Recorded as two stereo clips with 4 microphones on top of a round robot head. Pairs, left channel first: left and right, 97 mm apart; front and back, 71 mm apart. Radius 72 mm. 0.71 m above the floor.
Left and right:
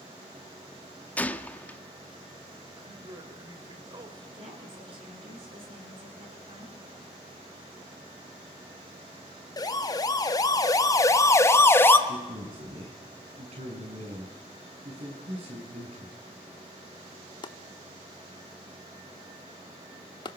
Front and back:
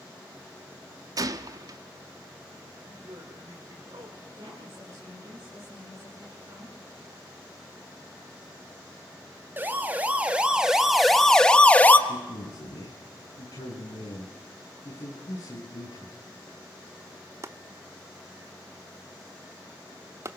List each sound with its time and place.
1.2 s a gunshot: 160° left, 1.3 m
2.8 s a man speaking: 130° right, 3.5 m
4.3 s a woman speaking: 120° right, 9.5 m
9.6 s a siren: 125° left, 2 m; by 12.0 s 40° left, 1.5 m
12.1 s a man speaking: 55° right, 7.5 m
17.4 s chopping: 130° left, 1.0 m